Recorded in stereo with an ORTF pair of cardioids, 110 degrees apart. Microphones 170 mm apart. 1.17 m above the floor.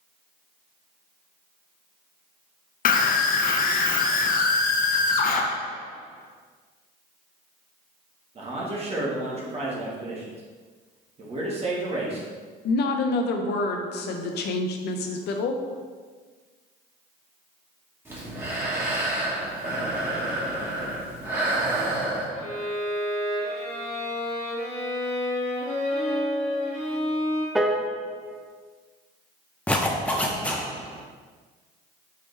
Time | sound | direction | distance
2.9 | a scream | 50° left | 0.8 m
8.3 | a man speaking | 35° right | 1.5 m
12.7 | a woman speaking | 70° left | 0.7 m
18.1 | breathing | 15° right | 1.4 m
22.4 | a violin | 40° left | 1.3 m
27.6 | a piano | straight ahead | 0.5 m
29.7 | a zipper | 5° left | 0.6 m